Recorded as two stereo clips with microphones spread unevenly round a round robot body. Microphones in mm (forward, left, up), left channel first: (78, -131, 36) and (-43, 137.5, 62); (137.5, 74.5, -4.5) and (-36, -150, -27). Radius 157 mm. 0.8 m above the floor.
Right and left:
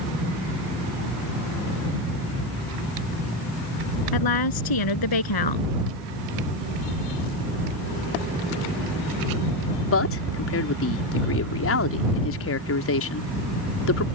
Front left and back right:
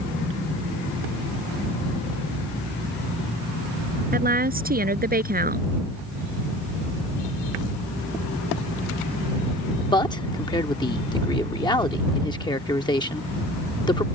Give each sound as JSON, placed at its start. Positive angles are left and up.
{"t": 4.1, "sound": "a woman speaking", "azimuth_deg": -70}
{"t": 9.9, "sound": "a man speaking", "azimuth_deg": -25}